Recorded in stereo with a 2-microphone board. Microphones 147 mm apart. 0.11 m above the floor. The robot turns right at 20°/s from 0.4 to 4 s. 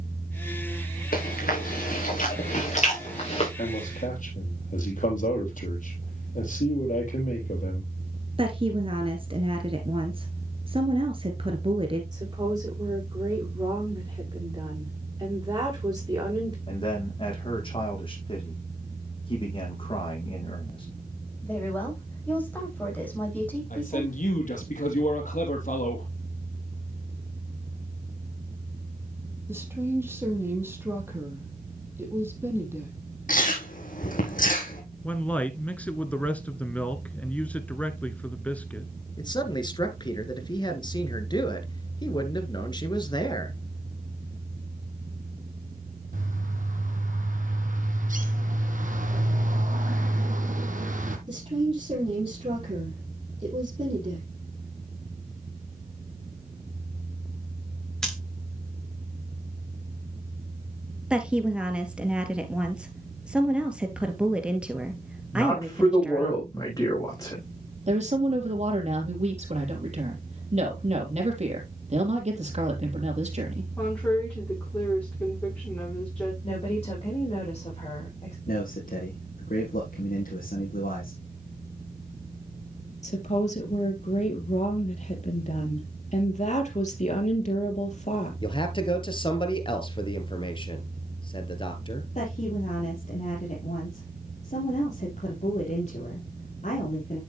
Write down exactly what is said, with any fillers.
I must catch him as he comes out of church and see what I can make of him. But he was honest and added at once, someone else had put a bullet in. Suppose it were a great wrong that had been done, and that was the un... And then, at her childish pity, he began crying in earnest. Very well. You'll stand for this, my beauty. I said you just because you are a clever fellow. The strange surname struck her. It was Benedict. When light, mix it with the rest of the milk and use it directly for the biscuit. It suddenly struck Peter that if he hadn't seen her do it, he wouldn't have known she was there. The strange surname struck her. It was Benedict. But he was honest and added at once, someone else had put a bullet into her. Not for the world, my dear Watson. There is someone over the water now who weeps when I don't return. No, no, never fear. They'll not get the Scarlet Pimpernel this journey. Contrary to the clearest conviction of his judge, nobody took any notice of her. No, said Teddy, a grave look coming into his sunny blue eyes. Suppose it were a great wrong that had been done, and that was the unendurable thought. You'll have to go to somebody else for the information, said the doctor. But he was honest and added at once, someone else had put a bullet into her. I only think...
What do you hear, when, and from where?
1.1 s chewing: 85° left, 5 m; by 3.5 s 40° left (ahead or behind), 5 m
3.6 s a man speaking: 60° left (ahead or behind), 4 m; by 7.9 s 65° left (ahead or behind), 4 m
8.4 s a woman speaking: 40° right (ahead or behind), 1.5 m
12.1 s a woman speaking: 25° right (ahead or behind), 7 m
16.7 s a man speaking: 35° left (ahead or behind), 5 m
21.4 s a woman speaking: 10° left (ahead or behind), 6.5 m
23.7 s a man speaking: 60° left (ahead or behind), 3.5 m
29.5 s a woman speaking: 15° right (ahead or behind), 3.5 m
33.3 s chewing: 70° left (ahead or behind), 3 m
35.0 s a man speaking: 10° left (ahead or behind), 1.1 m
39.2 s a man speaking: 30° left (ahead or behind), 1.6 m
46.1 s a bird: 65° right (ahead or behind), 1.6 m
51.3 s a woman speaking: 40° right (ahead or behind), 4 m
58.0 s scissors: 5° left (ahead or behind), 6 m
61.1 s a woman speaking: 5° right (ahead or behind), 2 m
65.3 s a man speaking: 20° left (ahead or behind), 7 m
67.9 s a woman speaking: 50° right (ahead or behind), 3.5 m
73.8 s a woman speaking: 10° left (ahead or behind), 6.5 m
76.4 s a woman speaking: 40° left (ahead or behind), 5 m
78.5 s a man speaking: 70° left (ahead or behind), 3.5 m
83.0 s a woman speaking: 55° left (ahead or behind), 3 m
88.4 s a man speaking: 35° left (ahead or behind), 1.7 m
92.2 s a woman speaking: 50° left (ahead or behind), 3 m